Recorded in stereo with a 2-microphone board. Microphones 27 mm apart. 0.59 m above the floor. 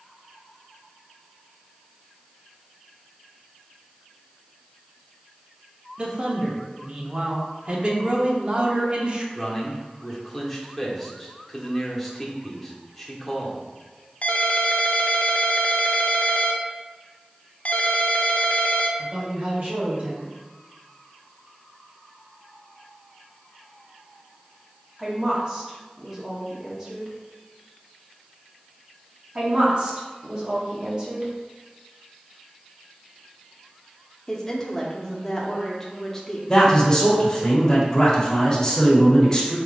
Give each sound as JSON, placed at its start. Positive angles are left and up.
{"t": 6.0, "sound": "a man speaking", "side_deg": -35, "distance_m": 0.8}
{"t": 9.3, "sound": "a man speaking", "side_deg": 5, "distance_m": 1.1}
{"t": 14.2, "sound": "a ringtone", "side_deg": 55, "distance_m": 0.7}
{"t": 19.0, "sound": "a man speaking", "side_deg": -50, "distance_m": 1.9}
{"t": 25.0, "sound": "a woman speaking", "side_deg": -15, "distance_m": 1.3}
{"t": 29.4, "sound": "a woman speaking", "side_deg": -30, "distance_m": 1.2}
{"t": 34.3, "sound": "a woman speaking", "side_deg": 20, "distance_m": 0.9}
{"t": 36.5, "sound": "a man speaking", "side_deg": 25, "distance_m": 1.4}